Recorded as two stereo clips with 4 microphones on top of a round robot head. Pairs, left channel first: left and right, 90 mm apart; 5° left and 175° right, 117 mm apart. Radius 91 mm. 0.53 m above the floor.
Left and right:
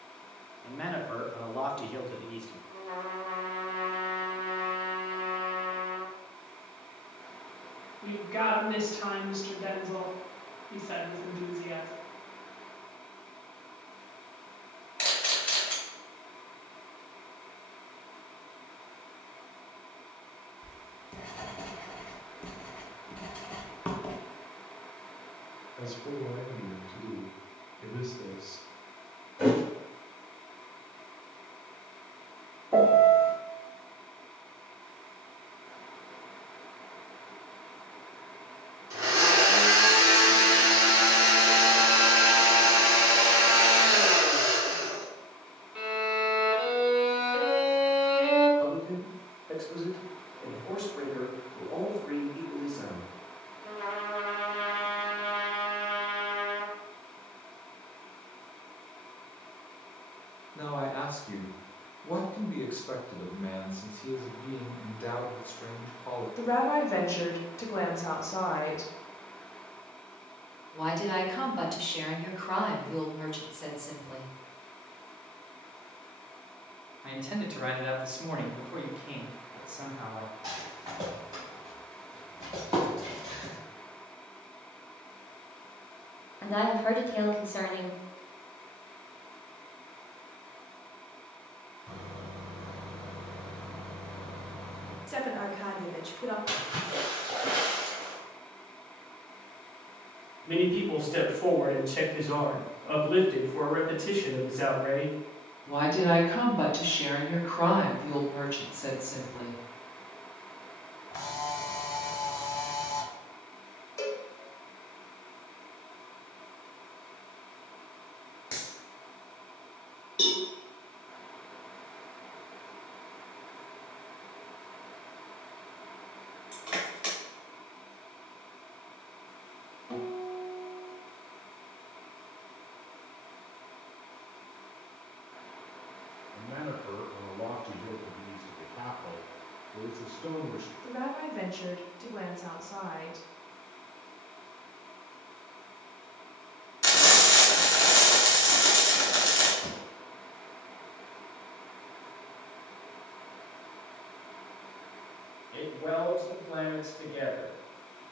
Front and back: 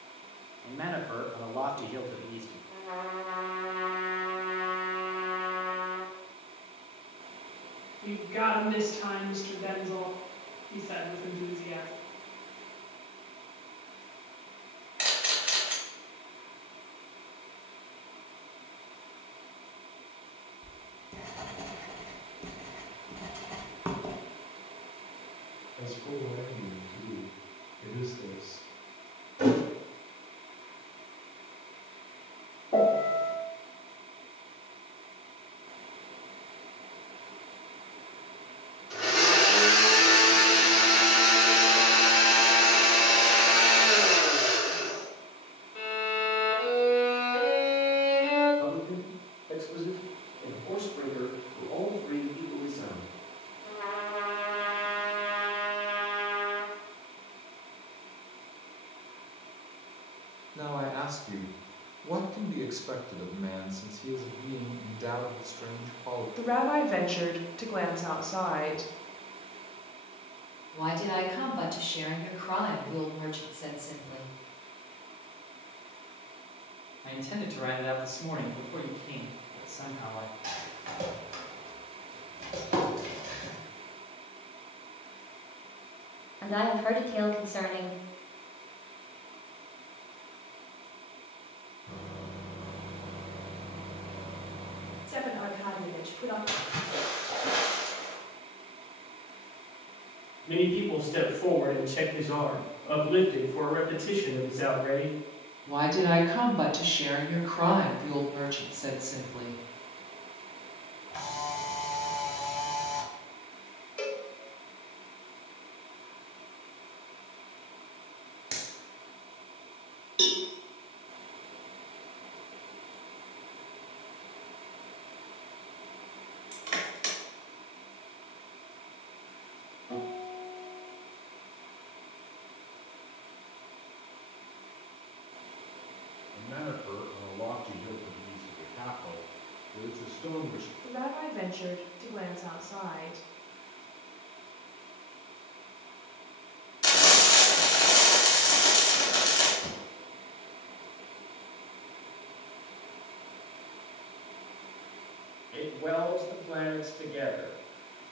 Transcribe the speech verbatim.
and Manafort on a lofty hill to the east. "We've got him this time, Mister Denzel," he said with enthusiasm. "As for what I mean to do, it is this. Republican, exposition, and horsebreaker were all three equally sound. Now I ask you, what can be expected of man since he is a being endowed with strange qualities?" The rabbi ventured to glance outside. "Why did I come but to share in your crime?" the old merchant said simply. "I intended to write it out this morning before you came, but somehow I..." "And I have heard a tale concerning..." Stepan Arkadyevitch put up. Many people stepped forward and checked his arm, uplifted for a repetition of his outrage. "Why did I come but to share in your crime?" the old merchant said simply. In Manafort, on a lofty hill to the east of the capital, there is a stone which... The rabbi ventured to glance outside. It welds the planets together.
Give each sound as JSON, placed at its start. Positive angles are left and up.
{"t": 0.6, "sound": "a man speaking", "azimuth_deg": 160, "distance_m": 0.6}
{"t": 2.7, "sound": "a trumpet", "azimuth_deg": -110, "distance_m": 1.4}
{"t": 8.0, "sound": "a woman speaking", "azimuth_deg": 15, "distance_m": 1.5}
{"t": 15.0, "sound": "a camera shutter", "azimuth_deg": 135, "distance_m": 1.1}
{"t": 20.6, "sound": "writing", "azimuth_deg": 145, "distance_m": 0.6}
{"t": 25.8, "sound": "a man speaking", "azimuth_deg": 0, "distance_m": 1.7}
{"t": 29.4, "sound": "a thud", "azimuth_deg": -175, "distance_m": 0.9}
{"t": 32.7, "sound": "a piano", "azimuth_deg": -25, "distance_m": 0.7}
{"t": 38.9, "sound": "a blender", "azimuth_deg": -90, "distance_m": 1.2}
{"t": 45.8, "sound": "a violin", "azimuth_deg": -10, "distance_m": 1.0}
{"t": 48.6, "sound": "a man speaking", "azimuth_deg": 5, "distance_m": 1.6}
{"t": 53.6, "sound": "a trumpet", "azimuth_deg": 10, "distance_m": 1.3}
{"t": 60.5, "sound": "a man speaking", "azimuth_deg": 145, "distance_m": 0.7}
{"t": 66.4, "sound": "a woman speaking", "azimuth_deg": 85, "distance_m": 0.8}
{"t": 70.7, "sound": "a woman speaking", "azimuth_deg": 5, "distance_m": 1.5}
{"t": 77.0, "sound": "a man speaking", "azimuth_deg": -15, "distance_m": 1.1}
{"t": 80.4, "sound": "a rattle", "azimuth_deg": -155, "distance_m": 0.7}
{"t": 86.4, "sound": "a woman speaking", "azimuth_deg": 60, "distance_m": 0.9}
{"t": 91.9, "sound": "a microwave", "azimuth_deg": 15, "distance_m": 1.8}
{"t": 95.1, "sound": "a woman speaking", "azimuth_deg": 0, "distance_m": 1.3}
{"t": 96.5, "sound": "a splash", "azimuth_deg": -135, "distance_m": 1.4}
{"t": 100.5, "sound": "a man speaking", "azimuth_deg": 10, "distance_m": 1.7}
{"t": 105.7, "sound": "a woman speaking", "azimuth_deg": 145, "distance_m": 1.0}
{"t": 111.1, "sound": "a camera shutter", "azimuth_deg": 35, "distance_m": 0.8}
{"t": 114.0, "sound": "a cowbell", "azimuth_deg": 75, "distance_m": 0.5}
{"t": 118.5, "sound": "a dropped coin", "azimuth_deg": 155, "distance_m": 0.8}
{"t": 120.2, "sound": "a cowbell", "azimuth_deg": 150, "distance_m": 0.6}
{"t": 126.5, "sound": "crushing", "azimuth_deg": -170, "distance_m": 0.9}
{"t": 129.9, "sound": "a guitar", "azimuth_deg": 10, "distance_m": 1.6}
{"t": 136.3, "sound": "a man speaking", "azimuth_deg": -70, "distance_m": 0.9}
{"t": 140.8, "sound": "a woman speaking", "azimuth_deg": 180, "distance_m": 1.0}
{"t": 146.8, "sound": "frying", "azimuth_deg": 45, "distance_m": 1.2}
{"t": 149.6, "sound": "a pop", "azimuth_deg": 40, "distance_m": 0.7}
{"t": 155.5, "sound": "a man speaking", "azimuth_deg": 110, "distance_m": 1.0}